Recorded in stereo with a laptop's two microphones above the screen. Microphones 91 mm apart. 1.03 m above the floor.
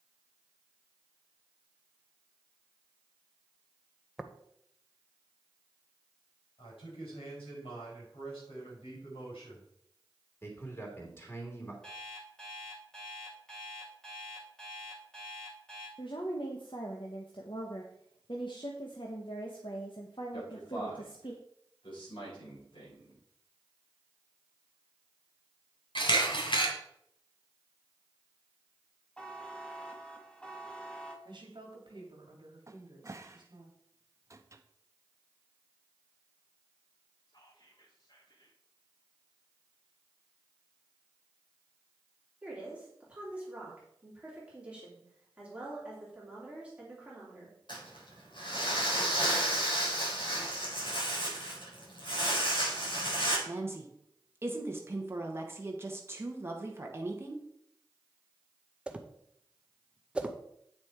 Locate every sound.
4.2 s tapping: centre (ahead or behind), 0.8 m
6.6 s a man speaking: 85° left, 5.5 m
10.4 s a man speaking: 25° left (ahead or behind), 2.5 m
11.8 s an alarm clock: 5° left (ahead or behind), 2.5 m
16.0 s a woman speaking: 60° left (ahead or behind), 1.0 m
20.3 s a man speaking: 65° left (ahead or behind), 6 m
25.9 s a camera shutter: 65° left (ahead or behind), 1.7 m
29.2 s a buzzer: 10° left (ahead or behind), 0.9 m
31.2 s a woman speaking: 60° right (ahead or behind), 2.5 m
32.7 s a cupboard door: 35° right (ahead or behind), 0.5 m
37.3 s whispering: 50° left (ahead or behind), 1.2 m
42.4 s a woman speaking: 15° right (ahead or behind), 3 m
47.7 s crumpling: 60° left (ahead or behind), 4.5 m
53.5 s a woman speaking: 30° right (ahead or behind), 1.3 m
58.9 s a whoosh: 10° right (ahead or behind), 0.6 m